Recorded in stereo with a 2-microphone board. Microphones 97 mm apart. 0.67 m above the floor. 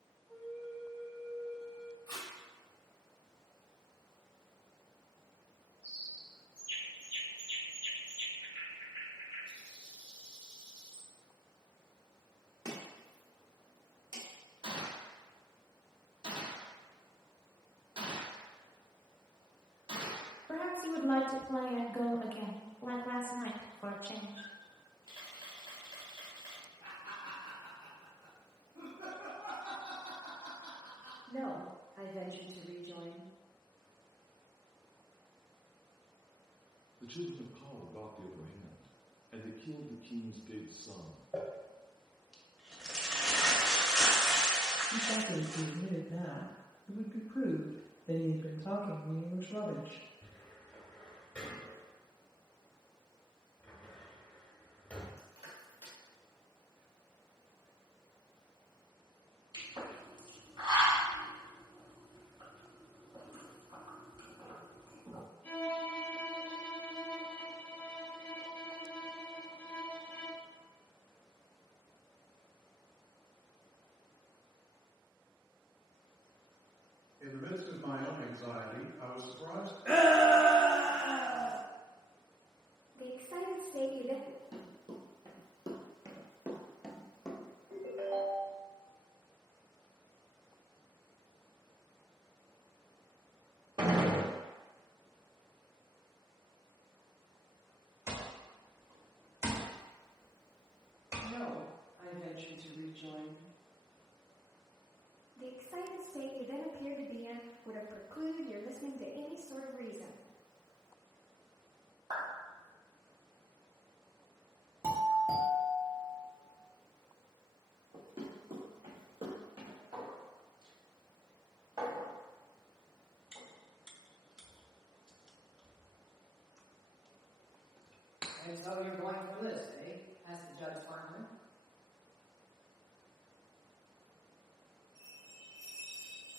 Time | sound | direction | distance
0.3 | a flute | 15° left (ahead or behind) | 1.2 m
2.1 | tape being pulled | 45° left (ahead or behind) | 0.7 m
5.8 | a bird | 70° right (ahead or behind) | 1.2 m
12.7 | chopping | 45° right (ahead or behind) | 1.0 m
14.6 | a gunshot | 60° right (ahead or behind) | 0.7 m
20.5 | a woman speaking | 25° left (ahead or behind) | 0.8 m
24.4 | a camera shutter | 60° right (ahead or behind) | 1.1 m
26.8 | laughter | 70° right (ahead or behind) | 1.8 m
31.3 | a woman speaking | 35° right (ahead or behind) | 1.2 m
37.0 | a man speaking | 15° left (ahead or behind) | 0.6 m
41.3 | crumpling | 5° right (ahead or behind) | 1.0 m
44.9 | a woman speaking | 25° left (ahead or behind) | 0.8 m
50.2 | a cupboard door | 15° left (ahead or behind) | 1.0 m
55.2 | crushing | 75° right (ahead or behind) | 1.7 m
59.5 | a pop | 60° right (ahead or behind) | 1.9 m
65.4 | a violin | 20° left (ahead or behind) | 0.7 m
77.2 | a man speaking | 40° right (ahead or behind) | 1.3 m
79.8 | a shout | 15° right (ahead or behind) | 0.7 m
83.0 | a woman speaking | 55° right (ahead or behind) | 1.7 m
84.3 | running footsteps | 55° right (ahead or behind) | 1.6 m
87.7 | a ringtone | 40° right (ahead or behind) | 0.9 m
93.8 | a gunshot | 50° right (ahead or behind) | 0.8 m
98.1 | an alarm clock | 30° right (ahead or behind) | 0.7 m
101.2 | a woman speaking | 30° right (ahead or behind) | 1.4 m
105.4 | a woman speaking | 30° right (ahead or behind) | 1.1 m
112.1 | a clap | 50° right (ahead or behind) | 1.5 m
114.8 | a doorbell | 25° right (ahead or behind) | 1.3 m
117.9 | running footsteps | 60° right (ahead or behind) | 1.6 m
119.9 | a clink | 50° right (ahead or behind) | 1.1 m
123.3 | chewing | 10° right (ahead or behind) | 0.6 m
128.4 | a man speaking | 50° right (ahead or behind) | 1.7 m
134.9 | a bell | 55° right (ahead or behind) | 1.7 m